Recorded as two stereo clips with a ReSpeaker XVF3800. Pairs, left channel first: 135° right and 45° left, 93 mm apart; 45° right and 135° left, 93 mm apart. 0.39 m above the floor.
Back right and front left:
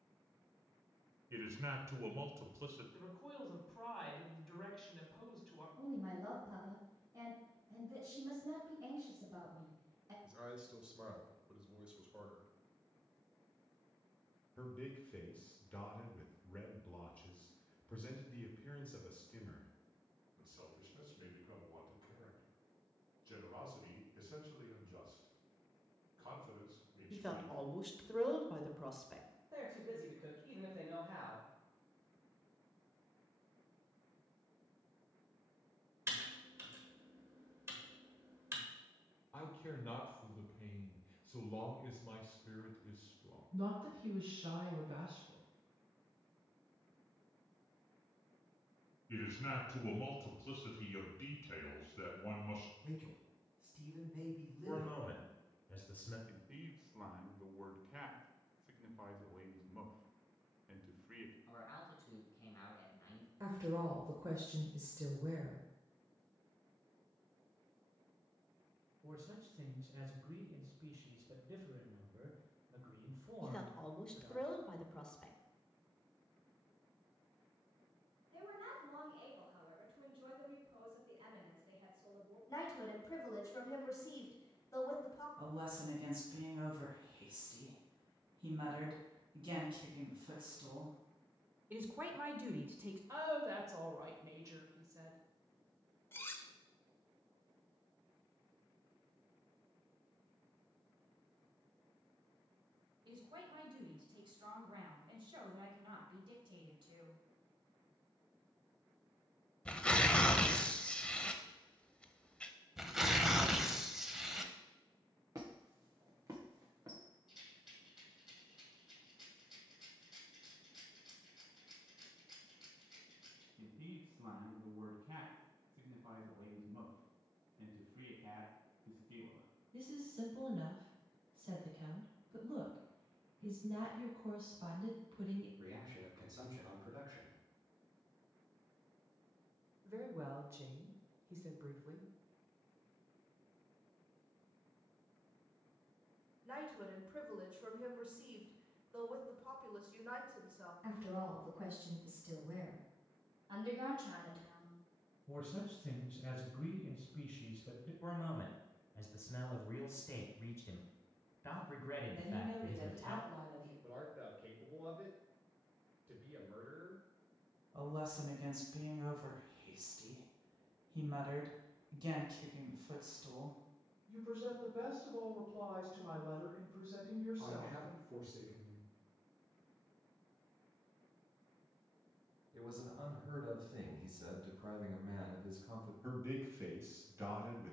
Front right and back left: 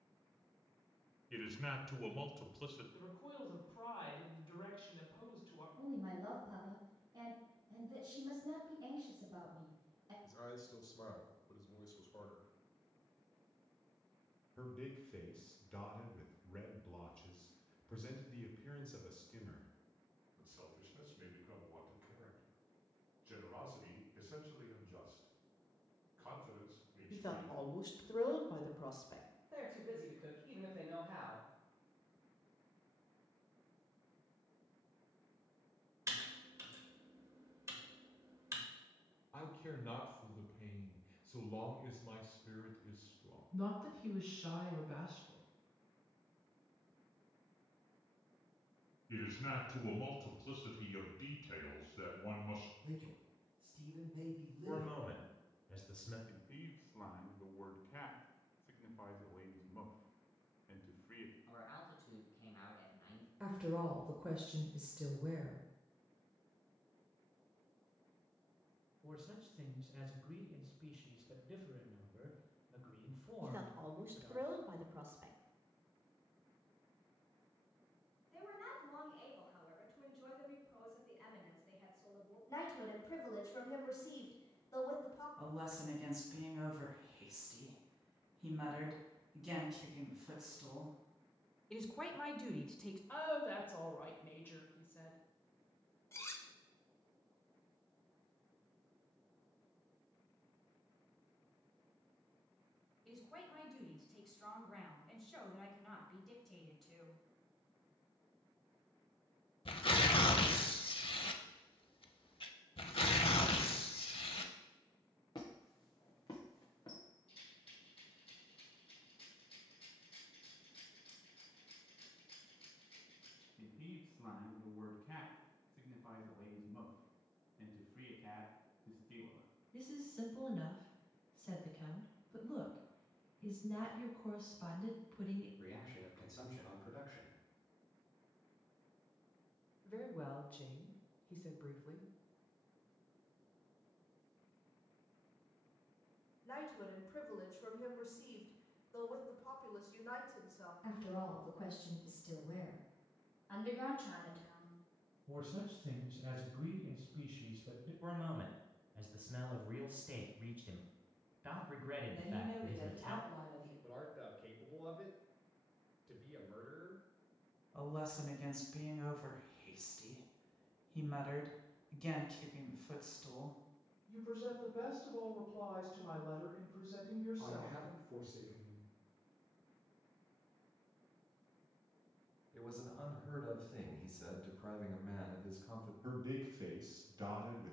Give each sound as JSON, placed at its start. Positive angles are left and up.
{"t": 1.3, "sound": "a man speaking", "azimuth_deg": 45, "distance_m": 0.8}
{"t": 2.9, "sound": "a woman speaking", "azimuth_deg": -50, "distance_m": 2.5}
{"t": 5.8, "sound": "a woman speaking", "azimuth_deg": 95, "distance_m": 3.0}
{"t": 10.2, "sound": "a man speaking", "azimuth_deg": -30, "distance_m": 1.2}
{"t": 14.6, "sound": "a man speaking", "azimuth_deg": -100, "distance_m": 1.1}
{"t": 20.4, "sound": "a man speaking", "azimuth_deg": 65, "distance_m": 3.5}
{"t": 27.1, "sound": "a woman speaking", "azimuth_deg": -45, "distance_m": 1.0}
{"t": 29.5, "sound": "a man speaking", "azimuth_deg": 80, "distance_m": 1.5}
{"t": 36.1, "sound": "typing on a keyboard", "azimuth_deg": 95, "distance_m": 1.2}
{"t": 39.3, "sound": "a man speaking", "azimuth_deg": -90, "distance_m": 1.6}
{"t": 43.5, "sound": "a woman speaking", "azimuth_deg": 40, "distance_m": 3.5}
{"t": 49.1, "sound": "a man speaking", "azimuth_deg": -80, "distance_m": 2.5}
{"t": 52.8, "sound": "a man speaking", "azimuth_deg": 125, "distance_m": 2.5}
{"t": 54.6, "sound": "a man speaking", "azimuth_deg": -105, "distance_m": 1.4}
{"t": 56.3, "sound": "a man speaking", "azimuth_deg": -25, "distance_m": 1.0}
{"t": 61.5, "sound": "a man speaking", "azimuth_deg": -85, "distance_m": 2.5}
{"t": 63.4, "sound": "a woman speaking", "azimuth_deg": 60, "distance_m": 1.0}
{"t": 69.0, "sound": "a man speaking", "azimuth_deg": 55, "distance_m": 1.5}
{"t": 73.4, "sound": "a woman speaking", "azimuth_deg": 155, "distance_m": 0.9}
{"t": 78.3, "sound": "a woman speaking", "azimuth_deg": 40, "distance_m": 3.5}
{"t": 82.5, "sound": "a woman speaking", "azimuth_deg": -90, "distance_m": 1.9}
{"t": 85.4, "sound": "a woman speaking", "azimuth_deg": 50, "distance_m": 3.5}
{"t": 91.7, "sound": "a woman speaking", "azimuth_deg": 25, "distance_m": 0.9}
{"t": 93.1, "sound": "a woman speaking", "azimuth_deg": 15, "distance_m": 1.5}
{"t": 96.1, "sound": "cutlery clinking", "azimuth_deg": -85, "distance_m": 0.6}
{"t": 103.0, "sound": "a woman speaking", "azimuth_deg": 40, "distance_m": 2.0}
{"t": 109.7, "sound": "tearing paper", "azimuth_deg": -55, "distance_m": 0.5}
{"t": 112.8, "sound": "tearing paper", "azimuth_deg": -40, "distance_m": 0.6}
{"t": 115.3, "sound": "a squeak", "azimuth_deg": -5, "distance_m": 2.5}
{"t": 117.3, "sound": "a rattle", "azimuth_deg": -40, "distance_m": 2.5}
{"t": 123.6, "sound": "a man speaking", "azimuth_deg": 40, "distance_m": 3.5}
{"t": 129.7, "sound": "a woman speaking", "azimuth_deg": 35, "distance_m": 3.5}
{"t": 135.6, "sound": "a man speaking", "azimuth_deg": 5, "distance_m": 3.5}
{"t": 139.8, "sound": "a woman speaking", "azimuth_deg": 15, "distance_m": 1.2}
{"t": 146.4, "sound": "a woman speaking", "azimuth_deg": -20, "distance_m": 1.5}
{"t": 150.8, "sound": "a woman speaking", "azimuth_deg": -20, "distance_m": 3.0}
{"t": 153.5, "sound": "a woman speaking", "azimuth_deg": 25, "distance_m": 3.5}
{"t": 155.3, "sound": "a man speaking", "azimuth_deg": 155, "distance_m": 2.5}
{"t": 158.0, "sound": "a man speaking", "azimuth_deg": -165, "distance_m": 1.5}
{"t": 162.1, "sound": "a woman speaking", "azimuth_deg": -15, "distance_m": 3.0}
{"t": 163.8, "sound": "a man speaking", "azimuth_deg": 50, "distance_m": 1.1}
{"t": 167.7, "sound": "a woman speaking", "azimuth_deg": 35, "distance_m": 1.4}
{"t": 174.1, "sound": "a woman speaking", "azimuth_deg": -5, "distance_m": 2.0}
{"t": 177.4, "sound": "a man speaking", "azimuth_deg": 80, "distance_m": 3.0}
{"t": 182.5, "sound": "a man speaking", "azimuth_deg": 30, "distance_m": 2.0}
{"t": 186.0, "sound": "a man speaking", "azimuth_deg": 100, "distance_m": 2.5}